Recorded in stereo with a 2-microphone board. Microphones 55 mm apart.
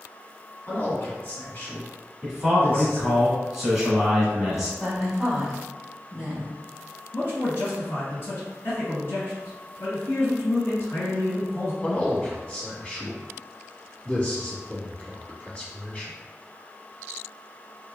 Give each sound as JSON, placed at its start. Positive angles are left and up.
{"t": 0.7, "sound": "a man speaking", "side_deg": 40, "distance_m": 1.2}
{"t": 2.2, "sound": "a man speaking", "side_deg": -5, "distance_m": 1.1}
{"t": 4.8, "sound": "a woman speaking", "side_deg": -5, "distance_m": 1.1}
{"t": 7.1, "sound": "a man speaking", "side_deg": 40, "distance_m": 2.0}
{"t": 11.8, "sound": "a man speaking", "side_deg": 25, "distance_m": 1.2}